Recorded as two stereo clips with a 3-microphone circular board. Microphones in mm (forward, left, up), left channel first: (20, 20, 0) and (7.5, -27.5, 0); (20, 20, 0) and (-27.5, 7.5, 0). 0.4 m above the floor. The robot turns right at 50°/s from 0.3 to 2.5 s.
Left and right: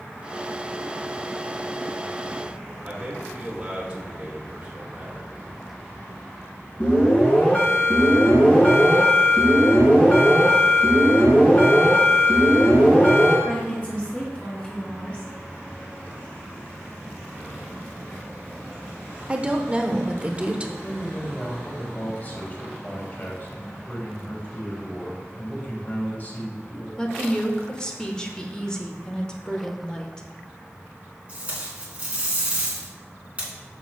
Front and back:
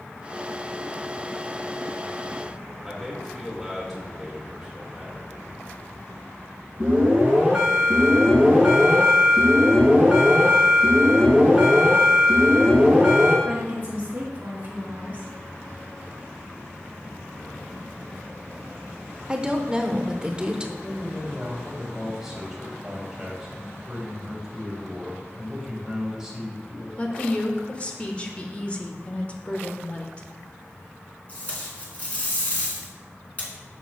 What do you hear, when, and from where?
2.8 s a man speaking: 75° right, 1.3 m
6.8 s an alarm: 130° left, 3.5 m
13.4 s a woman speaking: 140° left, 3.5 m
19.3 s a woman speaking: 120° right, 0.9 m
20.8 s a man speaking: 120° left, 2.5 m
27.0 s a woman speaking: 20° left, 1.0 m
31.3 s tape being pulled: 40° right, 2.5 m